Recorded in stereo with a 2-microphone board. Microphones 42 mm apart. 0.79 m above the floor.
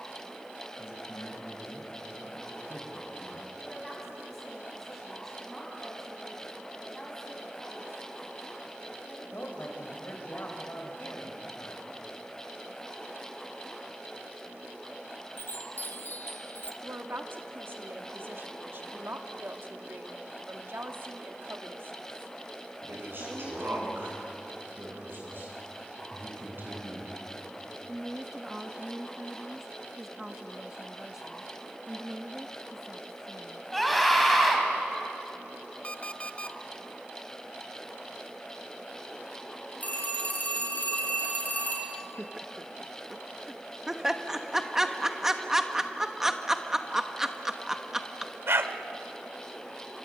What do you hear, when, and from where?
0.8 s a man speaking: 85° left, 6.5 m
3.6 s a woman speaking: 10° left (ahead or behind), 5.5 m
9.3 s a man speaking: 50° left (ahead or behind), 5 m
15.4 s a chime: 55° left (ahead or behind), 1.3 m
16.8 s a woman speaking: 60° right (ahead or behind), 2.0 m
22.8 s a man speaking: 60° right (ahead or behind), 9.5 m
27.9 s a woman speaking: 10° right (ahead or behind), 0.8 m
33.7 s a scream: centre (ahead or behind), 5 m
35.8 s an alarm clock: 30° left (ahead or behind), 0.8 m
39.8 s a phone ringing: 40° left (ahead or behind), 4.5 m
42.2 s laughter: 10° right (ahead or behind), 1.1 m
48.5 s a dog barking: 80° right, 1.1 m